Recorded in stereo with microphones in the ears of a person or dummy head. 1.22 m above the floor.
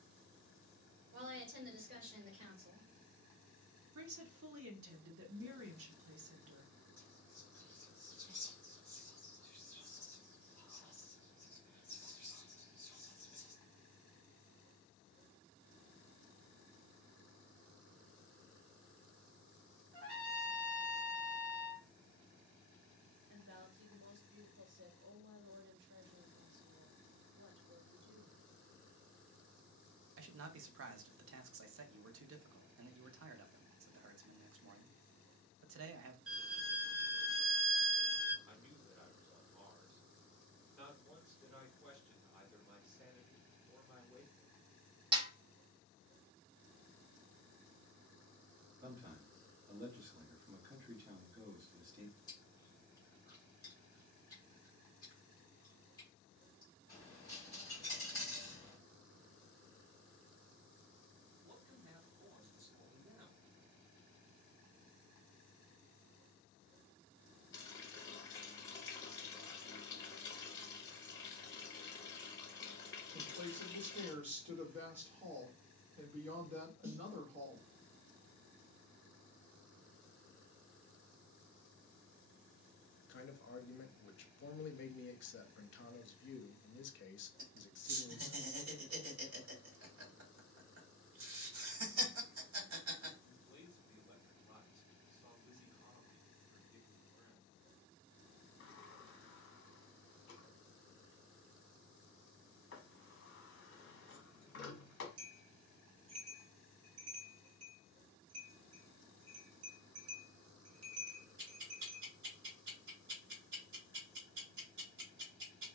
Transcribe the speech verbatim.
While I attend the discussion in the council. Briggs had fully intended that Miriam should play Cinder. And Bounty, the most beautiful, said, "O my lord and treasurer constable, what will you do?" "I should not be surprised if the tasks I set you were too difficult, and that you were tired of them," said the herdsman next morning. "But today I have..." I knew that I was on Mars. Not once did I question either my sanity or my awakening. Sometimes, a legislator from a country town goes to the state... What can have caused the slowing down? In place of the stairs stood a vast hall, and beyond that another hall. Kind of argument which formally made me accept Brentano's view, in this case, was exceedingly... In the blaze of the electric lights, I saw Lizzie Connolly and her giggly friend.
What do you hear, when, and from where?
1.1 s a woman speaking: 65° right (ahead or behind), 1.2 m; by 2.9 s 25° right (ahead or behind), 1.4 m
4.0 s a woman speaking: 70° right (ahead or behind), 0.8 m
7.0 s whispering: centre (ahead or behind), 1.2 m
19.9 s a trumpet: 60° right (ahead or behind), 1.3 m
23.3 s a woman speaking: 60° right (ahead or behind), 0.8 m
30.2 s a man speaking: 75° right (ahead or behind), 0.5 m
36.3 s a violin: centre (ahead or behind), 0.7 m
38.5 s a man speaking: 5° right (ahead or behind), 1.5 m
45.1 s a snare drum: 25° right (ahead or behind), 0.7 m
48.8 s a man speaking: 35° right (ahead or behind), 0.9 m
52.3 s chewing: 15° left (ahead or behind), 0.8 m
56.9 s a dropped coin: 15° left (ahead or behind), 1.8 m
61.4 s a man speaking: 20° right (ahead or behind), 1.8 m
67.5 s a running tap: 25° left (ahead or behind), 0.7 m
73.1 s a woman speaking: 45° right (ahead or behind), 1.0 m
76.8 s a snare drum: 10° right (ahead or behind), 0.7 m
83.1 s a man speaking: 60° left (ahead or behind), 0.6 m
87.4 s laughter: 85° right, 1.1 m
93.2 s a man speaking: 15° left (ahead or behind), 1.4 m
98.6 s a sliding door: 60° left (ahead or behind), 0.8 m
105.2 s a bell: 80° right, 1.2 m
111.4 s ticking: 60° right (ahead or behind), 1.2 m